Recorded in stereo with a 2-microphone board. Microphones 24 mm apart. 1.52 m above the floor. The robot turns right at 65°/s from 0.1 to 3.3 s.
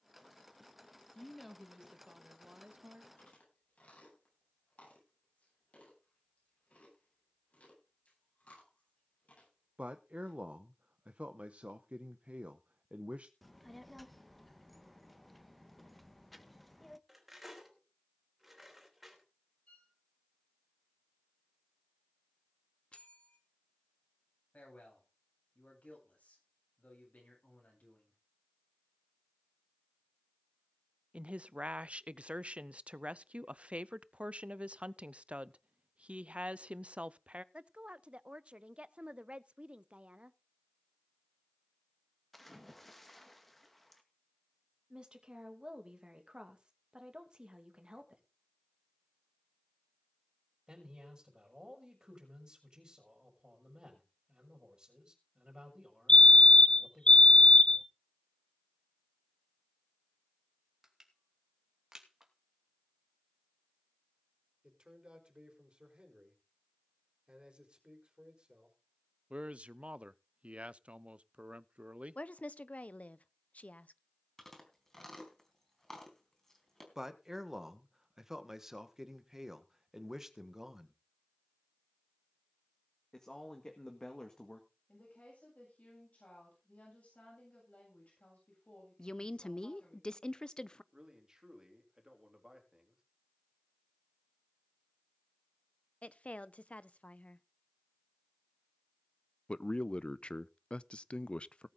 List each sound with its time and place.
1.1 s a woman speaking: 165° left, 1.9 m; by 3.0 s 70° right, 1.9 m
3.1 s chewing: 80° left, 10 m; by 10.4 s 70° left (ahead or behind), 10 m
9.8 s a man speaking: 55° right (ahead or behind), 0.7 m
13.4 s a child speaking: 5° left (ahead or behind), 0.9 m
17.1 s cutlery clinking: 5° right (ahead or behind), 3.5 m
19.7 s a violin: 70° left (ahead or behind), 3.5 m
22.9 s a bell: 55° left (ahead or behind), 2.5 m
24.5 s a man speaking: 85° left, 9.5 m
31.1 s a woman speaking: 55° right (ahead or behind), 0.6 m
37.5 s a woman speaking: 45° right (ahead or behind), 0.6 m
42.3 s a splash: 5° left (ahead or behind), 2.0 m
44.9 s a woman speaking: 35° right (ahead or behind), 2.5 m
50.7 s a man speaking: 35° right (ahead or behind), 5 m
56.1 s a fire alarm: 35° left (ahead or behind), 0.8 m
60.8 s crushing: 20° right (ahead or behind), 2.5 m
64.6 s a man speaking: 40° right (ahead or behind), 4.5 m
69.3 s a man speaking: 55° right (ahead or behind), 0.5 m
72.2 s a woman speaking: 70° left (ahead or behind), 0.7 m
74.4 s chewing: 15° left (ahead or behind), 3.5 m
77.0 s a man speaking: 15° right (ahead or behind), 1.5 m
83.1 s a man speaking: 25° left (ahead or behind), 1.8 m
84.9 s a woman speaking: 75° left (ahead or behind), 7.5 m
89.0 s a woman speaking: 30° left (ahead or behind), 0.7 m
90.9 s a man speaking: 25° right (ahead or behind), 3.5 m
96.0 s a woman speaking: 60° left (ahead or behind), 0.8 m
99.5 s a man speaking: 50° left (ahead or behind), 0.6 m